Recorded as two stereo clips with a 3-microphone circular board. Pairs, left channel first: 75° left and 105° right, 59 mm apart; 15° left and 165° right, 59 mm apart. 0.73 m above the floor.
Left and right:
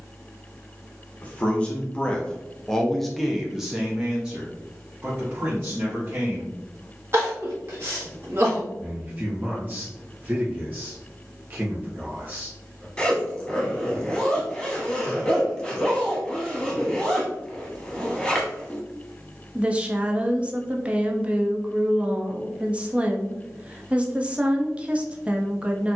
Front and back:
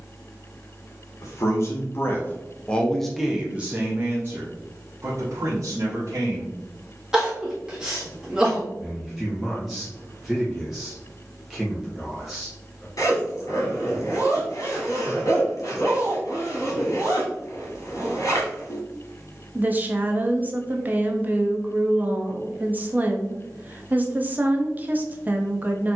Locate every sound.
1.2 s a man speaking: 10° left, 1.2 m; by 6.5 s 170° right, 1.9 m
7.1 s crying: 90° right, 1.4 m
8.8 s a man speaking: 85° right, 0.9 m
13.0 s a zipper: straight ahead, 1.9 m
19.6 s a woman speaking: 155° right, 0.6 m